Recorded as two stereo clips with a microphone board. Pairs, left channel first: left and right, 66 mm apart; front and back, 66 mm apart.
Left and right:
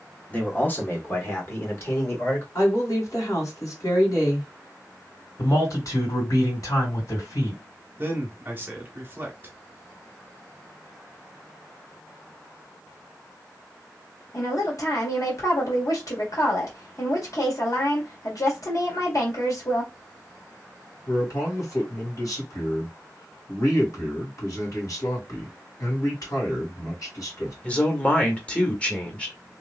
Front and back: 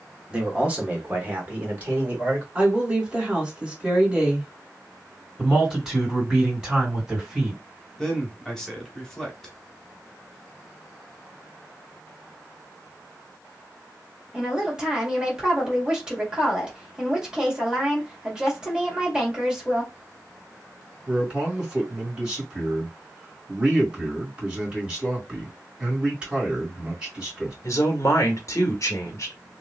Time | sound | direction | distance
0.3 | a man speaking | 125° left | 1.1 m
2.5 | a woman speaking | 105° left | 2.5 m
5.4 | a man speaking | 100° left | 2.5 m
8.0 | a man speaking | 75° right | 1.2 m
14.3 | a woman speaking | 105° left | 1.7 m
21.1 | a man speaking | 105° left | 2 m
27.6 | a man speaking | 20° left | 1.2 m